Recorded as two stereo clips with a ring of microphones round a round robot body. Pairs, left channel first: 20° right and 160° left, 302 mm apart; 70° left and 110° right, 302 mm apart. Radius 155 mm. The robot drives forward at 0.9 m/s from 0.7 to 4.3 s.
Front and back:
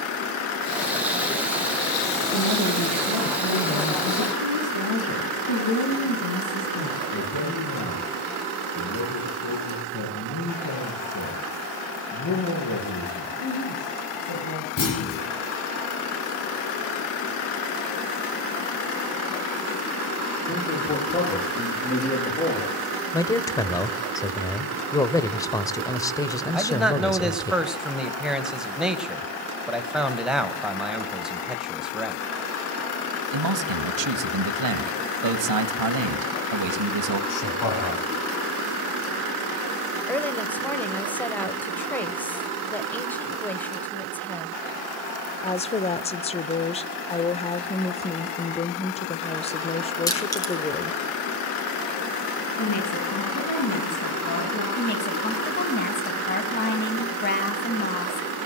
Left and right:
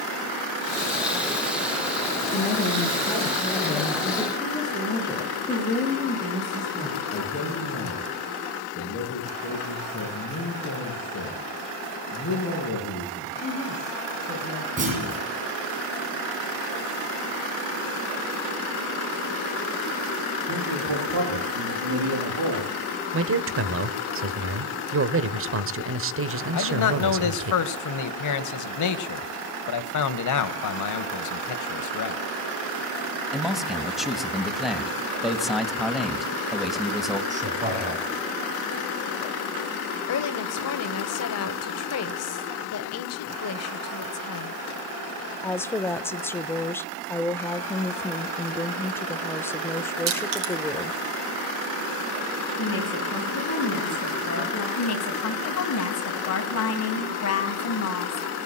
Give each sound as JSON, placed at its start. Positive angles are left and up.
{"t": 2.3, "sound": "a woman speaking", "azimuth_deg": -10, "distance_m": 9.5}
{"t": 7.1, "sound": "a man speaking", "azimuth_deg": 10, "distance_m": 7.5}
{"t": 13.4, "sound": "a woman speaking", "azimuth_deg": -5, "distance_m": 10.0}
{"t": 14.8, "sound": "a clunk", "azimuth_deg": -45, "distance_m": 9.0}
{"t": 20.5, "sound": "a man speaking", "azimuth_deg": -85, "distance_m": 8.5}
{"t": 23.1, "sound": "a man speaking", "azimuth_deg": -95, "distance_m": 1.1}
{"t": 26.5, "sound": "a man speaking", "azimuth_deg": 70, "distance_m": 1.7}
{"t": 33.3, "sound": "a man speaking", "azimuth_deg": 160, "distance_m": 2.0}
{"t": 37.3, "sound": "a man speaking", "azimuth_deg": -45, "distance_m": 3.0}
{"t": 40.1, "sound": "a woman speaking", "azimuth_deg": 60, "distance_m": 1.7}
{"t": 45.4, "sound": "a woman speaking", "azimuth_deg": 0, "distance_m": 0.8}
{"t": 50.1, "sound": "crushing", "azimuth_deg": -100, "distance_m": 4.5}
{"t": 52.6, "sound": "a woman speaking", "azimuth_deg": 15, "distance_m": 10.0}
{"t": 54.8, "sound": "a woman speaking", "azimuth_deg": 35, "distance_m": 3.5}